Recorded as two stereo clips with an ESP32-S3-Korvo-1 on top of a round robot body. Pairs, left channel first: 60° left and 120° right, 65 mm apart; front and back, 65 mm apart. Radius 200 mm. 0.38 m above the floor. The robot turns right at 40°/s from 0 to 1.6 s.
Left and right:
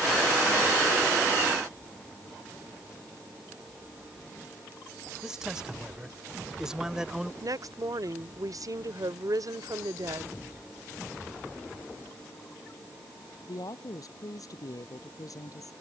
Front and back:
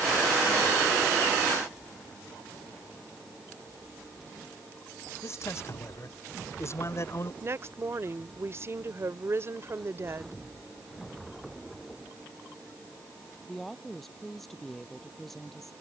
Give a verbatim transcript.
This test, however, is one that only... Next morning, we seem to have risen from the dead. The author is pleased to be able to present us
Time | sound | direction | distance
5.2 | a man speaking | 40° right | ?
7.4 | a woman speaking | 135° right | ?
13.5 | a woman speaking | 90° left | ?